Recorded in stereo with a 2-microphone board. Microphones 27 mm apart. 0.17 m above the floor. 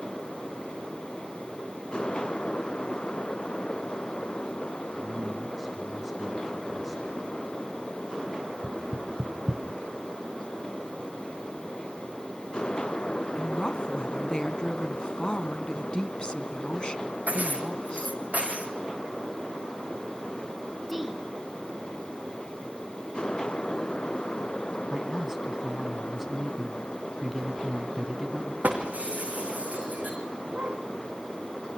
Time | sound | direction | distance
4.9 | a man speaking | 15° right (ahead or behind) | 9.5 m
8.6 | knocking | 15° right (ahead or behind) | 1.1 m
13.3 | a woman speaking | 35° left (ahead or behind) | 1.4 m
17.3 | keys jangling | 75° right (ahead or behind) | 5 m
20.9 | a woman speaking | centre (ahead or behind) | 2 m
24.9 | a man speaking | 20° right (ahead or behind) | 1.6 m
28.6 | breaking glass | 85° right | 4.5 m